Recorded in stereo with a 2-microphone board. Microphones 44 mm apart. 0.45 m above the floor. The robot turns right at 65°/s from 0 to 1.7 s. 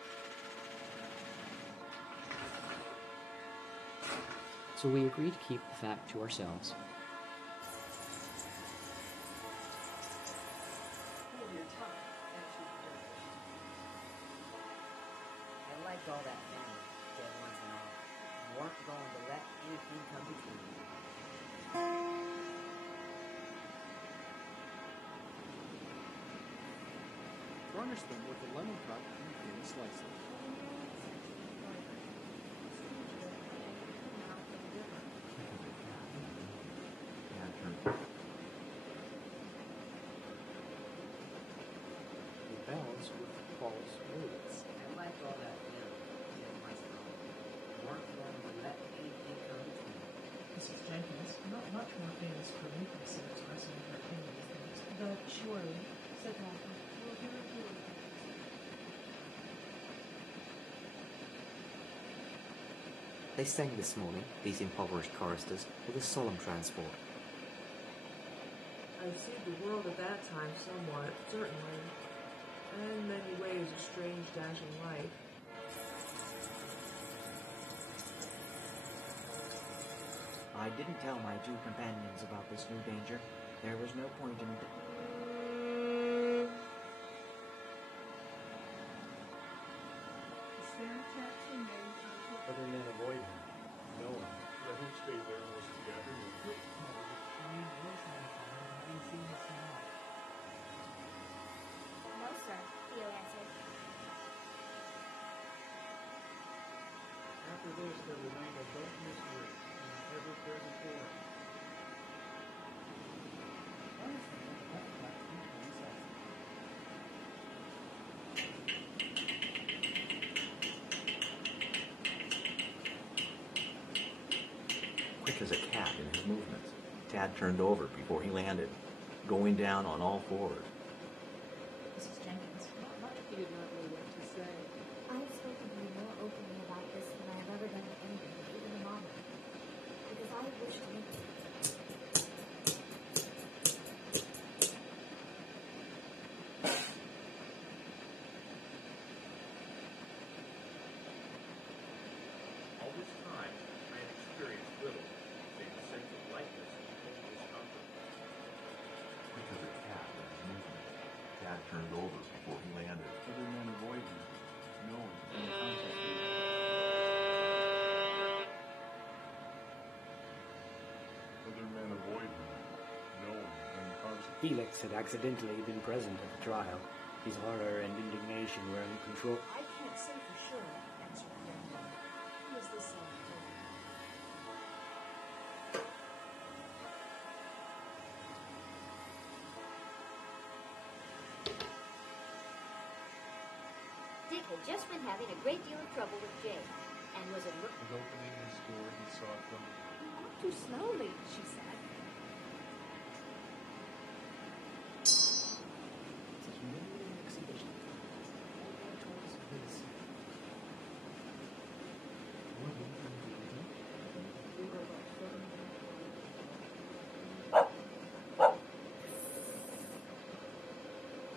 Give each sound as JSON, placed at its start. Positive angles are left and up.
{"t": 1.9, "sound": "crumpling", "side_deg": -70, "distance_m": 4.0}
{"t": 4.8, "sound": "a man speaking", "side_deg": -5, "distance_m": 0.7}
{"t": 7.6, "sound": "frying", "side_deg": -85, "distance_m": 4.0}
{"t": 11.3, "sound": "a woman speaking", "side_deg": 0, "distance_m": 4.0}
{"t": 15.7, "sound": "a man speaking", "side_deg": -50, "distance_m": 1.4}
{"t": 21.7, "sound": "a guitar", "side_deg": -65, "distance_m": 0.7}
{"t": 27.7, "sound": "a man speaking", "side_deg": 5, "distance_m": 0.8}
{"t": 30.3, "sound": "a woman speaking", "side_deg": -45, "distance_m": 2.5}
{"t": 35.3, "sound": "a man speaking", "side_deg": -65, "distance_m": 4.0}
{"t": 37.9, "sound": "a gunshot", "side_deg": -40, "distance_m": 1.5}
{"t": 42.5, "sound": "a man speaking", "side_deg": -20, "distance_m": 0.9}
{"t": 44.8, "sound": "a man speaking", "side_deg": -20, "distance_m": 5.5}
{"t": 50.5, "sound": "a woman speaking", "side_deg": -40, "distance_m": 4.5}
{"t": 54.9, "sound": "a woman speaking", "side_deg": -25, "distance_m": 3.0}
{"t": 57.0, "sound": "a woman speaking", "side_deg": 0, "distance_m": 4.0}
{"t": 63.4, "sound": "a man speaking", "side_deg": -15, "distance_m": 0.9}
{"t": 69.0, "sound": "a woman speaking", "side_deg": 40, "distance_m": 2.0}
{"t": 75.7, "sound": "frying", "side_deg": -65, "distance_m": 2.0}
{"t": 80.5, "sound": "a man speaking", "side_deg": 0, "distance_m": 1.0}
{"t": 84.8, "sound": "a violin", "side_deg": -15, "distance_m": 1.4}
{"t": 90.6, "sound": "a woman speaking", "side_deg": -25, "distance_m": 4.5}
{"t": 92.5, "sound": "a man speaking", "side_deg": 35, "distance_m": 1.4}
{"t": 94.5, "sound": "a man speaking", "side_deg": -15, "distance_m": 5.5}
{"t": 96.4, "sound": "a man speaking", "side_deg": -40, "distance_m": 4.0}
{"t": 102.1, "sound": "a woman speaking", "side_deg": -30, "distance_m": 1.6}
{"t": 107.4, "sound": "a man speaking", "side_deg": -35, "distance_m": 1.7}
{"t": 114.0, "sound": "a man speaking", "side_deg": -45, "distance_m": 2.5}
{"t": 118.4, "sound": "a clap", "side_deg": -30, "distance_m": 5.0}
{"t": 125.2, "sound": "a man speaking", "side_deg": 5, "distance_m": 1.1}
{"t": 131.9, "sound": "a woman speaking", "side_deg": -10, "distance_m": 4.0}
{"t": 133.3, "sound": "a woman speaking", "side_deg": -10, "distance_m": 0.8}
{"t": 135.1, "sound": "a woman speaking", "side_deg": -50, "distance_m": 1.9}
{"t": 141.1, "sound": "scissors", "side_deg": -60, "distance_m": 2.5}
{"t": 146.6, "sound": "a snare drum", "side_deg": -65, "distance_m": 2.5}
{"t": 152.7, "sound": "a man speaking", "side_deg": -20, "distance_m": 5.5}
{"t": 159.3, "sound": "a man speaking", "side_deg": -55, "distance_m": 4.0}
{"t": 163.3, "sound": "a man speaking", "side_deg": -30, "distance_m": 2.0}
{"t": 165.3, "sound": "a violin", "side_deg": -25, "distance_m": 1.1}
{"t": 171.4, "sound": "a man speaking", "side_deg": -20, "distance_m": 2.5}
{"t": 174.4, "sound": "a man speaking", "side_deg": 30, "distance_m": 0.8}
{"t": 179.5, "sound": "a woman speaking", "side_deg": -55, "distance_m": 1.9}
{"t": 185.7, "sound": "a snare drum", "side_deg": -20, "distance_m": 5.5}
{"t": 191.5, "sound": "tapping", "side_deg": 20, "distance_m": 1.1}
{"t": 194.3, "sound": "a woman speaking", "side_deg": 30, "distance_m": 1.1}
{"t": 197.8, "sound": "a man speaking", "side_deg": -5, "distance_m": 2.0}
{"t": 200.0, "sound": "a woman speaking", "side_deg": -10, "distance_m": 1.3}
{"t": 205.1, "sound": "a bell", "side_deg": 20, "distance_m": 1.6}
{"t": 206.4, "sound": "a man speaking", "side_deg": -15, "distance_m": 2.0}
{"t": 212.5, "sound": "a man speaking", "side_deg": -70, "distance_m": 3.5}
{"t": 214.5, "sound": "a man speaking", "side_deg": 20, "distance_m": 1.5}
{"t": 217.5, "sound": "a dog barking", "side_deg": 20, "distance_m": 0.6}
{"t": 219.0, "sound": "a hiss", "side_deg": -35, "distance_m": 0.9}